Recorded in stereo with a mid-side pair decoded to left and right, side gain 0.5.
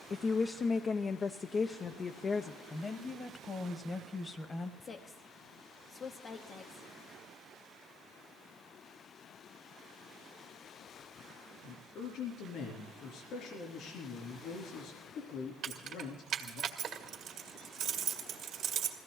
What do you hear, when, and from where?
0.1 s a woman speaking: 40° left, 0.8 m
2.7 s a woman speaking: 35° left, 1.4 m
4.8 s a woman speaking: 50° left, 1.1 m
11.6 s a man speaking: 70° left, 3.5 m
15.6 s keys jangling: 60° right, 2 m